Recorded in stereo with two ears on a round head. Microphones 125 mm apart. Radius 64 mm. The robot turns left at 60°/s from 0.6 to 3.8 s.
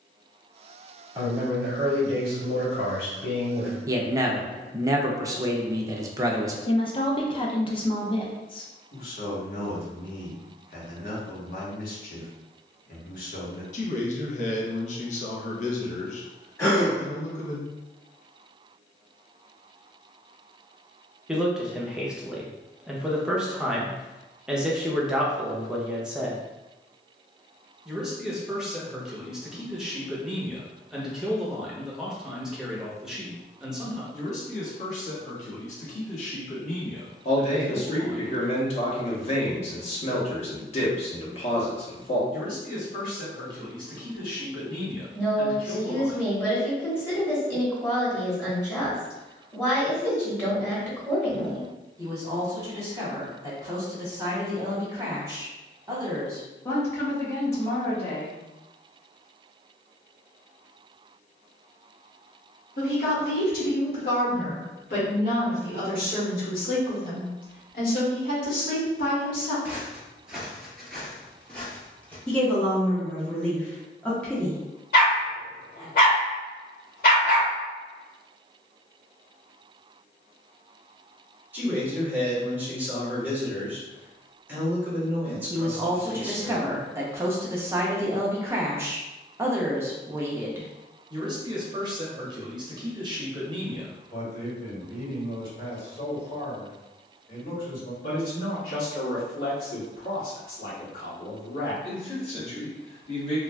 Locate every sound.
1.1 s a man speaking: 150° right, 2.0 m; by 3.8 s 55° left, 2.0 m
3.9 s a man speaking: 25° right (ahead or behind), 0.5 m
6.7 s a woman speaking: 40° left (ahead or behind), 0.6 m
8.9 s a man speaking: 70° left (ahead or behind), 1.2 m
13.7 s a man speaking: 55° left (ahead or behind), 0.7 m
16.6 s a gasp: 20° left (ahead or behind), 1.7 m
21.3 s a man speaking: 5° right (ahead or behind), 0.6 m
27.9 s a man speaking: 5° right (ahead or behind), 0.8 m
34.1 s a man speaking: 60° left (ahead or behind), 1.3 m
37.2 s a man speaking: 45° left (ahead or behind), 1.0 m
42.3 s a man speaking: 65° left (ahead or behind), 1.8 m
45.1 s a woman speaking: 15° left (ahead or behind), 1.2 m
52.0 s a woman speaking: 20° right (ahead or behind), 1.0 m
56.6 s a woman speaking: 20° left (ahead or behind), 0.8 m
62.8 s a woman speaking: 65° left (ahead or behind), 1.7 m
69.7 s footsteps: 10° right (ahead or behind), 1.0 m; by 72.2 s 15° left (ahead or behind), 1.3 m
72.3 s a woman speaking: 10° left (ahead or behind), 0.7 m
74.9 s a dog barking: 70° left (ahead or behind), 1.3 m
81.5 s a man speaking: 15° right (ahead or behind), 0.9 m
85.5 s a woman speaking: 15° right (ahead or behind), 0.6 m
91.1 s a man speaking: 30° right (ahead or behind), 0.8 m
94.1 s a man speaking: 60° left (ahead or behind), 2.0 m
98.0 s a man speaking: 60° left (ahead or behind), 1.7 m
101.8 s a man speaking: 40° left (ahead or behind), 1.3 m